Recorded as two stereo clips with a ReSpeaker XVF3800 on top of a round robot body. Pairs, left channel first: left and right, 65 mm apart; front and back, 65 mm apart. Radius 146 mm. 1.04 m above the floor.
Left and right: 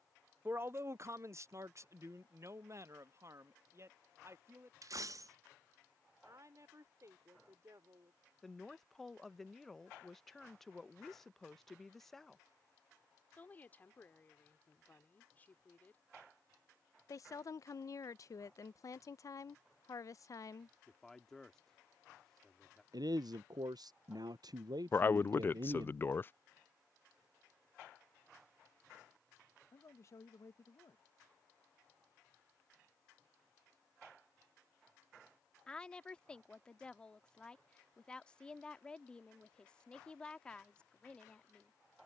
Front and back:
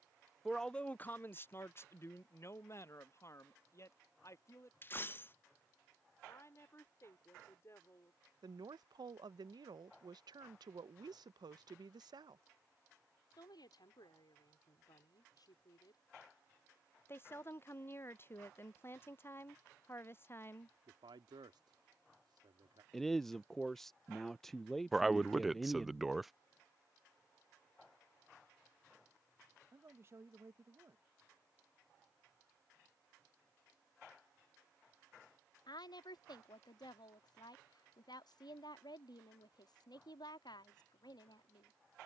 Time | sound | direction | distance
0.5 | a man speaking | 95° right | ?
4.8 | a dropped coin | 55° right | ?
6.2 | a woman speaking | 50° right | ?
8.4 | a woman speaking | 175° left | ?
13.4 | a woman speaking | 25° left | ?
17.1 | a woman speaking | 55° left | ?
20.9 | a man speaking | 175° left | ?
22.9 | a man speaking | 85° right | ?
24.9 | a man speaking | 95° left | ?
29.7 | a man speaking | 130° left | ?
35.7 | a woman speaking | 15° left | ?